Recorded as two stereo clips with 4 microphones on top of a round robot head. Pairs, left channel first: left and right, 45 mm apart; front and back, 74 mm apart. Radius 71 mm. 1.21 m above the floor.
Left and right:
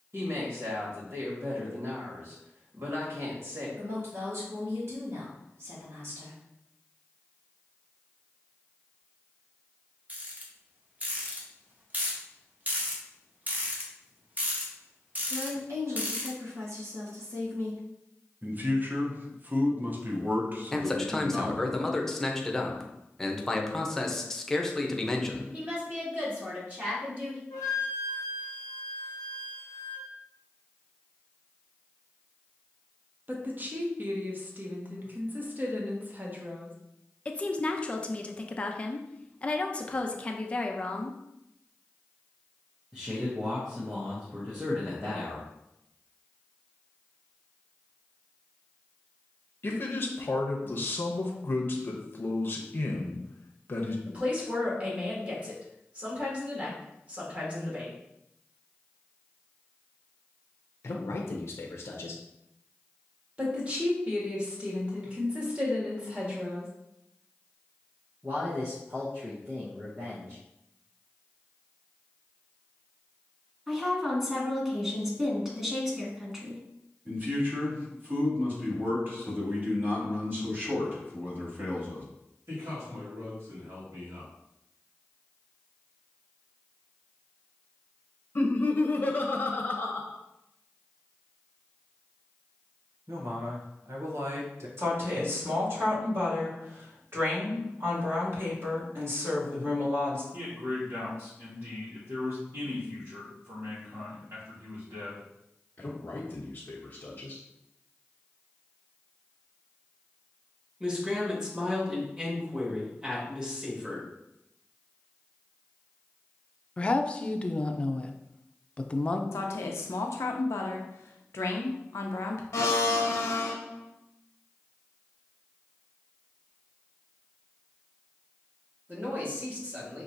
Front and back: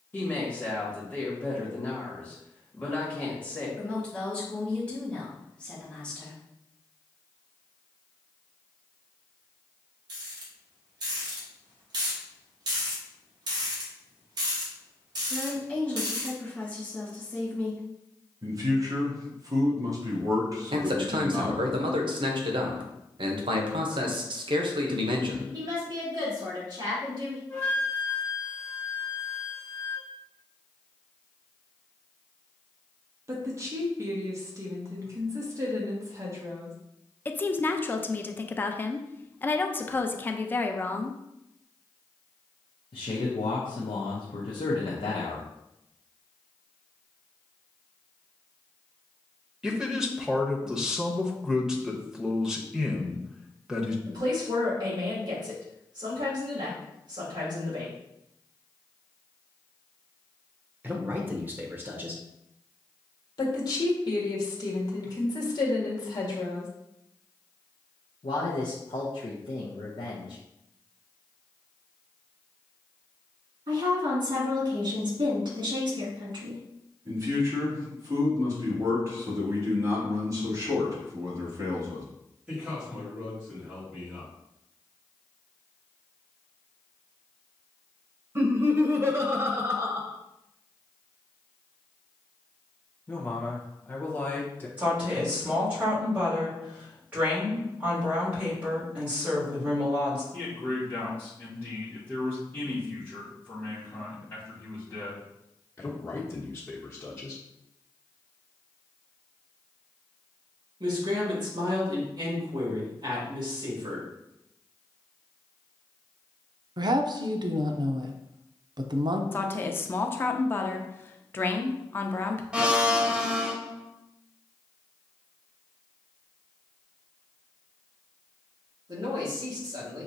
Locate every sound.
0.1 s a woman speaking: 70° right, 1.7 m
3.8 s a woman speaking: 75° right, 1.9 m
10.1 s a rattle: 145° right, 1.1 m
15.3 s a woman speaking: 75° right, 1.4 m
18.4 s a man speaking: 140° right, 0.8 m
20.7 s a man speaking: 170° left, 0.8 m
25.5 s a woman speaking: 140° right, 2 m
27.5 s a flute: 65° left, 1.1 m
33.3 s a woman speaking: 135° right, 1.0 m
37.2 s a woman speaking: 45° left, 0.6 m
42.9 s a man speaking: 10° right, 0.8 m
49.6 s a man speaking: 100° left, 0.8 m
54.0 s a woman speaking: 145° right, 2 m
60.8 s a man speaking: 115° left, 0.6 m
63.4 s a woman speaking: 30° right, 1.5 m
68.2 s a man speaking: 35° right, 0.7 m
73.7 s a woman speaking: 170° right, 2.0 m
77.0 s a man speaking: 130° right, 2.5 m
82.5 s a man speaking: 105° right, 2.0 m
88.3 s laughter: 130° left, 0.8 m
93.1 s a man speaking: 65° right, 0.9 m
94.8 s a woman speaking: 110° right, 2.5 m
100.3 s a man speaking: 65° right, 1.6 m
105.8 s a man speaking: 55° left, 0.9 m
110.8 s a man speaking: 160° right, 1.7 m
116.8 s a woman speaking: 155° left, 0.5 m
119.3 s a woman speaking: 60° left, 0.6 m
122.5 s a blender: 100° left, 0.7 m
128.9 s a man speaking: 140° right, 1.7 m